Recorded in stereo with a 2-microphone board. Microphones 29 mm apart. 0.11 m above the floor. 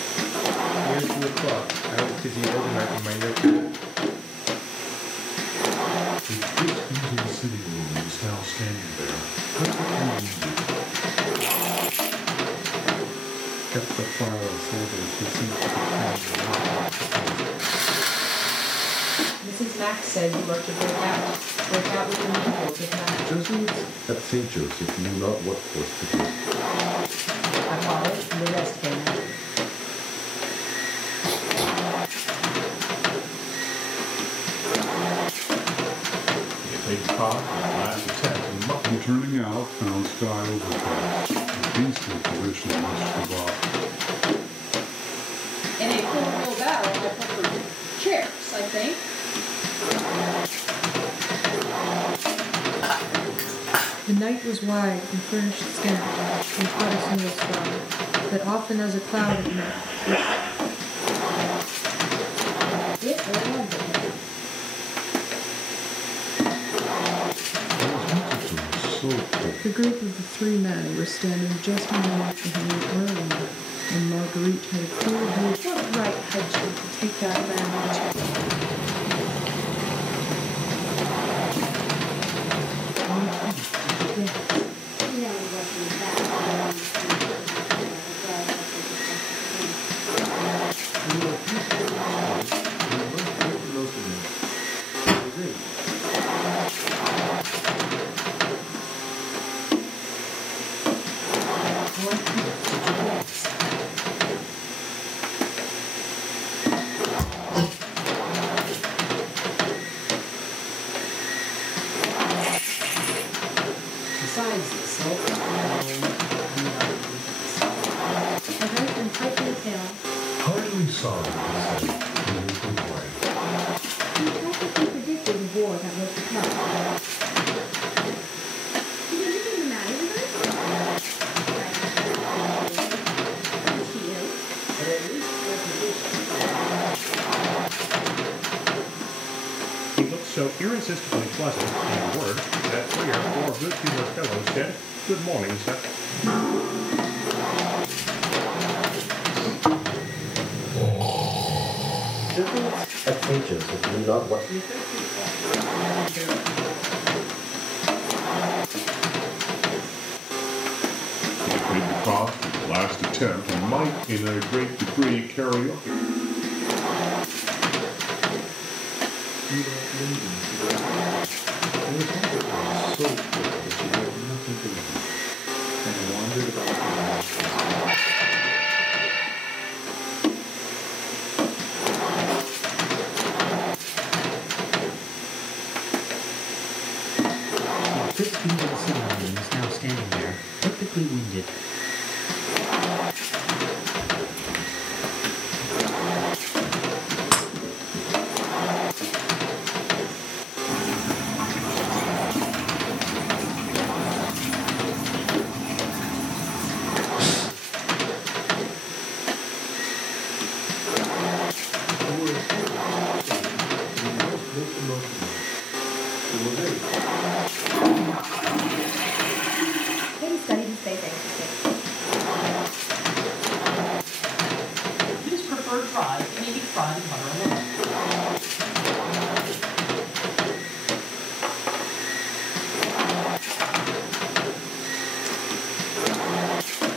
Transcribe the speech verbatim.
Here's two o'clock. I hope it's easy overnight in my notebook. He dipped into the sitting room and was now standing there, perfectly easy. Kept the file of folders he seemed to be Missus Max said you were to break out. Break out with the meatballs with Max. Jesuits at Saint Joseph knew not what course to take. I followed, and the rest came out. A big pot and a glass of tent and mutton. Turning out, found sky overcast. The beastly provision must survive. In a colonial battle, I preferred chairs, I think. The night was wide and furnished scant, and but a single star, that often as a cloud it met. It or London. The group of the three men were standing just on the walk to Henry early, and Marguerite had a cool view. What right had she to take that man on so irresistibly pleasant in a word that three or four good-humored fellows said, "Good morning, sir." Jesuits at Saint Joseph knew not what to He paid the cost of the last attempt and might, in a great degree, carry on. You were leaving. There was one that was so full that she had nothing to do, and wandered about the house. He dipped into the sitting room and was now standing there, perfectly winded.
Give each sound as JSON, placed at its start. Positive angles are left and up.
{"t": 0.8, "sound": "a man speaking", "side_deg": 0, "distance_m": 1.3}
{"t": 3.4, "sound": "hammering", "side_deg": -45, "distance_m": 1.8}
{"t": 6.3, "sound": "a man speaking", "side_deg": -25, "distance_m": 3.0}
{"t": 11.4, "sound": "keys jangling", "side_deg": 0, "distance_m": 1.4}
{"t": 13.7, "sound": "a man speaking", "side_deg": -5, "distance_m": 1.9}
{"t": 17.6, "sound": "sawing", "side_deg": -10, "distance_m": 1.9}
{"t": 19.4, "sound": "a woman speaking", "side_deg": -55, "distance_m": 3.5}
{"t": 23.2, "sound": "a man speaking", "side_deg": 25, "distance_m": 1.2}
{"t": 27.7, "sound": "a man speaking", "side_deg": 40, "distance_m": 1.6}
{"t": 31.2, "sound": "writing", "side_deg": 0, "distance_m": 8.0}
{"t": 36.6, "sound": "a man speaking", "side_deg": 40, "distance_m": 3.5}
{"t": 38.8, "sound": "a man speaking", "side_deg": -30, "distance_m": 1.9}
{"t": 45.8, "sound": "a woman speaking", "side_deg": -40, "distance_m": 3.5}
{"t": 52.8, "sound": "a dropped coin", "side_deg": -5, "distance_m": 5.0}
{"t": 54.1, "sound": "a woman speaking", "side_deg": -10, "distance_m": 1.4}
{"t": 59.2, "sound": "a splash", "side_deg": -30, "distance_m": 6.0}
{"t": 63.0, "sound": "a woman speaking", "side_deg": -40, "distance_m": 5.5}
{"t": 67.8, "sound": "a man speaking", "side_deg": 25, "distance_m": 1.5}
{"t": 69.6, "sound": "a woman speaking", "side_deg": 5, "distance_m": 1.1}
{"t": 75.6, "sound": "a woman speaking", "side_deg": -5, "distance_m": 1.6}
{"t": 78.2, "sound": "boiling", "side_deg": 60, "distance_m": 1.1}
{"t": 83.0, "sound": "a woman speaking", "side_deg": 40, "distance_m": 1.7}
{"t": 85.0, "sound": "a woman speaking", "side_deg": 0, "distance_m": 6.5}
{"t": 91.0, "sound": "a man speaking", "side_deg": 25, "distance_m": 1.4}
{"t": 95.1, "sound": "a whoosh", "side_deg": 45, "distance_m": 1.8}
{"t": 101.9, "sound": "a woman speaking", "side_deg": -5, "distance_m": 2.0}
{"t": 107.2, "sound": "hammering", "side_deg": 0, "distance_m": 2.5}
{"t": 112.4, "sound": "keys jangling", "side_deg": 15, "distance_m": 5.5}
{"t": 114.2, "sound": "a man speaking", "side_deg": -10, "distance_m": 5.0}
{"t": 118.6, "sound": "a woman speaking", "side_deg": 20, "distance_m": 1.3}
{"t": 120.4, "sound": "a man speaking", "side_deg": 65, "distance_m": 3.5}
{"t": 124.2, "sound": "a woman speaking", "side_deg": 45, "distance_m": 1.4}
{"t": 129.1, "sound": "a woman speaking", "side_deg": -10, "distance_m": 1.2}
{"t": 134.8, "sound": "a man speaking", "side_deg": 15, "distance_m": 5.0}
{"t": 140.0, "sound": "a man speaking", "side_deg": -15, "distance_m": 1.6}
{"t": 146.1, "sound": "dripping", "side_deg": 0, "distance_m": 5.0}
{"t": 149.7, "sound": "snoring", "side_deg": 45, "distance_m": 2.5}
{"t": 152.2, "sound": "a man speaking", "side_deg": -45, "distance_m": 6.0}
{"t": 154.5, "sound": "a man speaking", "side_deg": 35, "distance_m": 1.5}
{"t": 161.5, "sound": "a man speaking", "side_deg": 30, "distance_m": 2.5}
{"t": 165.8, "sound": "a piano", "side_deg": -30, "distance_m": 0.7}
{"t": 169.5, "sound": "a man speaking", "side_deg": -10, "distance_m": 5.0}
{"t": 171.9, "sound": "a man speaking", "side_deg": -5, "distance_m": 4.0}
{"t": 177.9, "sound": "an alarm", "side_deg": 65, "distance_m": 3.5}
{"t": 182.3, "sound": "a snare drum", "side_deg": -45, "distance_m": 5.5}
{"t": 187.9, "sound": "a man speaking", "side_deg": 35, "distance_m": 1.6}
{"t": 194.0, "sound": "footsteps", "side_deg": -40, "distance_m": 0.8}
{"t": 197.3, "sound": "breaking glass", "side_deg": 15, "distance_m": 1.7}
{"t": 200.7, "sound": "dripping", "side_deg": -45, "distance_m": 6.0}
{"t": 207.2, "sound": "breathing", "side_deg": -20, "distance_m": 7.0}
{"t": 212.0, "sound": "a man speaking", "side_deg": -50, "distance_m": 5.5}
{"t": 217.7, "sound": "a toilet flushing", "side_deg": 60, "distance_m": 2.5}
{"t": 220.2, "sound": "a woman speaking", "side_deg": 55, "distance_m": 1.9}
{"t": 225.2, "sound": "a man speaking", "side_deg": -45, "distance_m": 4.0}
{"t": 231.4, "sound": "a running tap", "side_deg": -40, "distance_m": 1.4}